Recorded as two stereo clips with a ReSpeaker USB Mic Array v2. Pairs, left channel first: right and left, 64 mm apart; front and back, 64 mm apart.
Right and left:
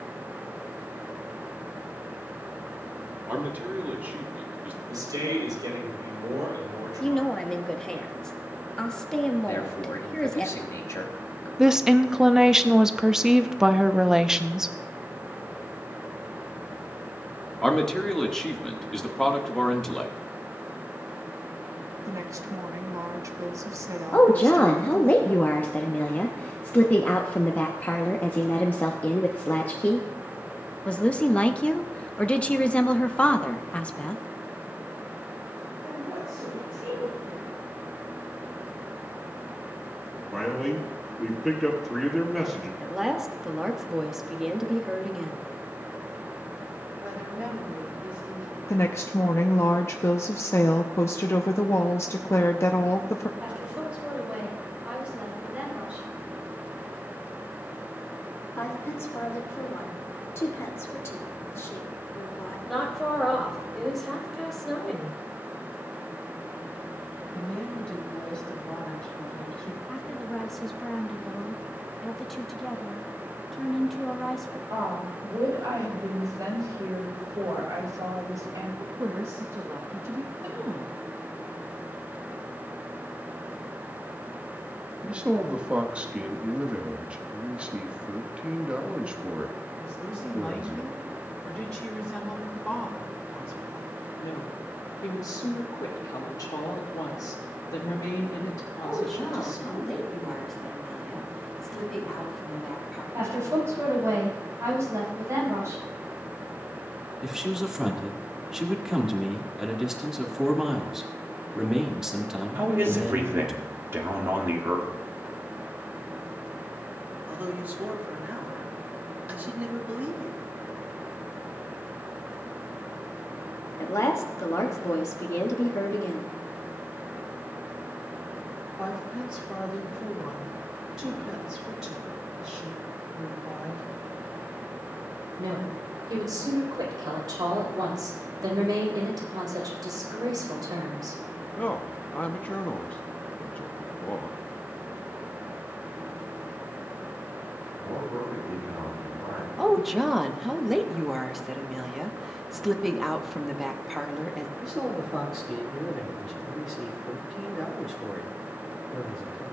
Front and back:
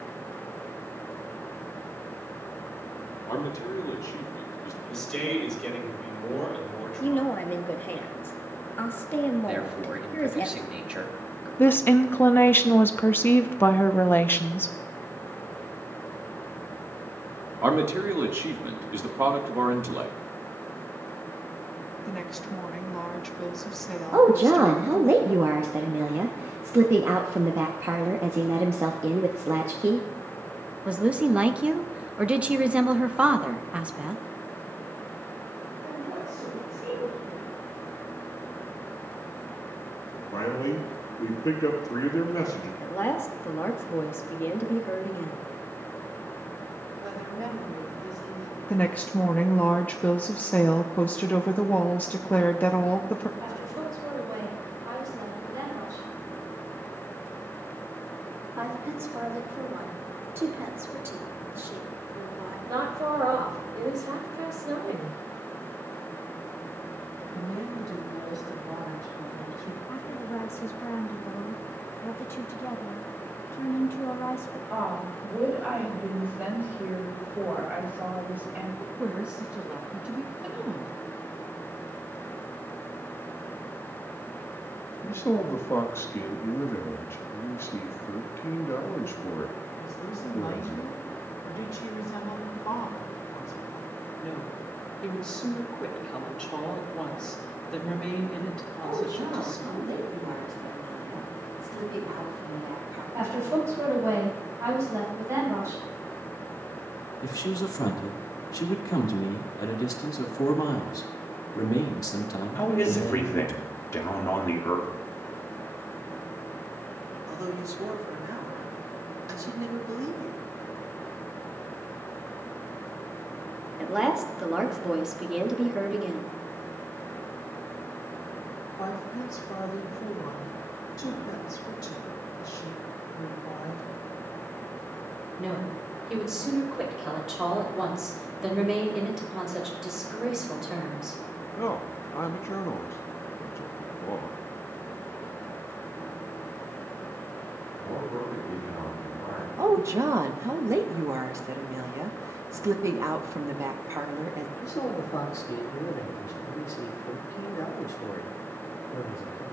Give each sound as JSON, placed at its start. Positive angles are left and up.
{"t": 3.3, "sound": "a man speaking", "azimuth_deg": 25, "distance_m": 2.0}
{"t": 4.9, "sound": "a man speaking", "azimuth_deg": 80, "distance_m": 4.0}
{"t": 7.0, "sound": "a woman speaking", "azimuth_deg": -20, "distance_m": 1.0}
{"t": 9.5, "sound": "a man speaking", "azimuth_deg": -115, "distance_m": 1.3}
{"t": 11.6, "sound": "a woman speaking", "azimuth_deg": 15, "distance_m": 0.6}
{"t": 17.6, "sound": "a man speaking", "azimuth_deg": -170, "distance_m": 1.2}
{"t": 22.0, "sound": "a woman speaking", "azimuth_deg": 85, "distance_m": 0.9}
{"t": 24.1, "sound": "a woman speaking", "azimuth_deg": -145, "distance_m": 0.8}
{"t": 30.9, "sound": "a woman speaking", "azimuth_deg": -140, "distance_m": 0.6}
{"t": 35.8, "sound": "a woman speaking", "azimuth_deg": 145, "distance_m": 6.5}
{"t": 40.3, "sound": "a man speaking", "azimuth_deg": 5, "distance_m": 3.0}
{"t": 42.8, "sound": "a woman speaking", "azimuth_deg": 10, "distance_m": 1.1}
{"t": 47.0, "sound": "a woman speaking", "azimuth_deg": 160, "distance_m": 6.0}
{"t": 48.7, "sound": "a woman speaking", "azimuth_deg": -55, "distance_m": 0.6}
{"t": 53.4, "sound": "a woman speaking", "azimuth_deg": 160, "distance_m": 4.5}
{"t": 58.6, "sound": "a woman speaking", "azimuth_deg": -135, "distance_m": 1.9}
{"t": 62.7, "sound": "a woman speaking", "azimuth_deg": 180, "distance_m": 4.0}
{"t": 67.3, "sound": "a woman speaking", "azimuth_deg": -170, "distance_m": 5.0}
{"t": 69.9, "sound": "a woman speaking", "azimuth_deg": -5, "distance_m": 0.8}
{"t": 74.7, "sound": "a woman speaking", "azimuth_deg": 115, "distance_m": 4.0}
{"t": 78.8, "sound": "a woman speaking", "azimuth_deg": 115, "distance_m": 1.0}
{"t": 85.0, "sound": "a man speaking", "azimuth_deg": 25, "distance_m": 1.0}
{"t": 89.8, "sound": "a woman speaking", "azimuth_deg": -10, "distance_m": 2.0}
{"t": 94.2, "sound": "a woman speaking", "azimuth_deg": -85, "distance_m": 1.9}
{"t": 98.8, "sound": "a woman speaking", "azimuth_deg": 180, "distance_m": 6.5}
{"t": 103.1, "sound": "a woman speaking", "azimuth_deg": 135, "distance_m": 6.0}
{"t": 107.2, "sound": "a man speaking", "azimuth_deg": 5, "distance_m": 1.6}
{"t": 112.5, "sound": "a man speaking", "azimuth_deg": 40, "distance_m": 1.7}
{"t": 117.3, "sound": "a man speaking", "azimuth_deg": 150, "distance_m": 1.5}
{"t": 123.8, "sound": "a woman speaking", "azimuth_deg": -105, "distance_m": 1.4}
{"t": 128.8, "sound": "a woman speaking", "azimuth_deg": 10, "distance_m": 2.0}
{"t": 135.4, "sound": "a woman speaking", "azimuth_deg": 95, "distance_m": 3.5}
{"t": 141.6, "sound": "a man speaking", "azimuth_deg": -30, "distance_m": 0.6}
{"t": 147.8, "sound": "a man speaking", "azimuth_deg": 145, "distance_m": 5.5}
{"t": 149.6, "sound": "a woman speaking", "azimuth_deg": 175, "distance_m": 0.8}
{"t": 154.6, "sound": "a man speaking", "azimuth_deg": 0, "distance_m": 1.7}